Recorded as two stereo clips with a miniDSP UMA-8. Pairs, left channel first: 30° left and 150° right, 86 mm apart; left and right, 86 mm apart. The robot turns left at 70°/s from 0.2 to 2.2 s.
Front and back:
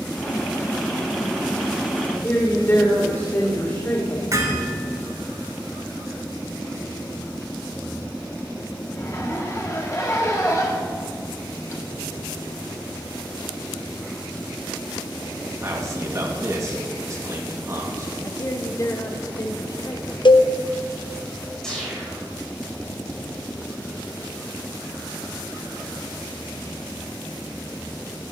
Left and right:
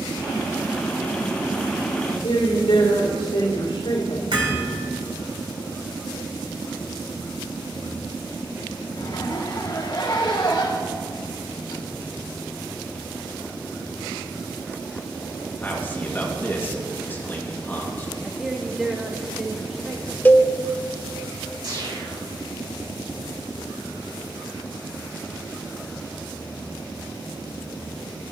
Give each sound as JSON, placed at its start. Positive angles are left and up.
{"t": 2.1, "sound": "a woman speaking", "azimuth_deg": 95, "distance_m": 3.5}
{"t": 4.3, "sound": "hammering", "azimuth_deg": -105, "distance_m": 3.5}
{"t": 8.9, "sound": "a zipper", "azimuth_deg": 75, "distance_m": 1.7}
{"t": 15.6, "sound": "a man speaking", "azimuth_deg": 160, "distance_m": 2.0}
{"t": 18.2, "sound": "a woman speaking", "azimuth_deg": -5, "distance_m": 0.7}
{"t": 20.2, "sound": "a cowbell", "azimuth_deg": 20, "distance_m": 0.5}
{"t": 21.6, "sound": "a whoosh", "azimuth_deg": -55, "distance_m": 5.0}